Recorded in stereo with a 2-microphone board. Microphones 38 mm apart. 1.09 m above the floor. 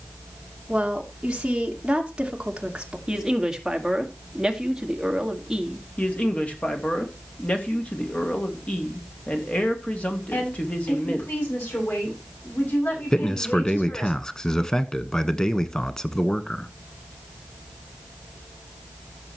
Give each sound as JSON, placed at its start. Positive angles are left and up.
{"t": 0.7, "sound": "a woman speaking", "side_deg": -25, "distance_m": 2.5}
{"t": 3.1, "sound": "a man speaking", "side_deg": -15, "distance_m": 1.9}
{"t": 6.0, "sound": "a man speaking", "side_deg": 35, "distance_m": 2.5}
{"t": 10.3, "sound": "a woman speaking", "side_deg": 85, "distance_m": 8.5}
{"t": 13.1, "sound": "a man speaking", "side_deg": 20, "distance_m": 1.2}